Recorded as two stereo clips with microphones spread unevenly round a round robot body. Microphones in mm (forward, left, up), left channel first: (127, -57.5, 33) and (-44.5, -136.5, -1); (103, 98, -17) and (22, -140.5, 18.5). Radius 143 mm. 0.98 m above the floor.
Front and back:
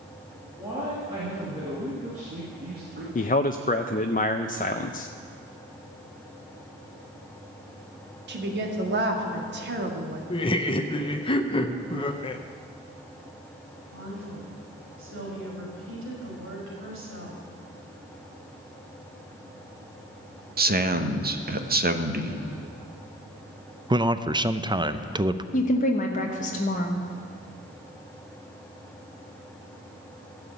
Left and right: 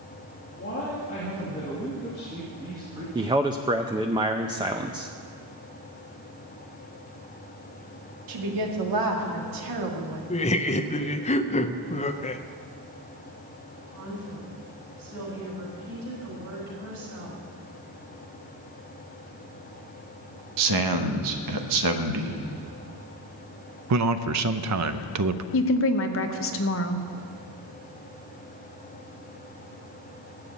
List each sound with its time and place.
0.6 s a man speaking: 125° left, 2 m; by 3.0 s 175° left, 1.7 m
3.1 s a man speaking: 30° right, 0.6 m
8.3 s a woman speaking: 135° right, 2 m
10.3 s laughter: 90° left, 0.5 m
13.9 s a woman speaking: 150° right, 5.5 m
20.6 s a man speaking: 125° right, 1.0 m
23.9 s a man speaking: 100° right, 0.7 m
25.5 s a woman speaking: 85° left, 0.7 m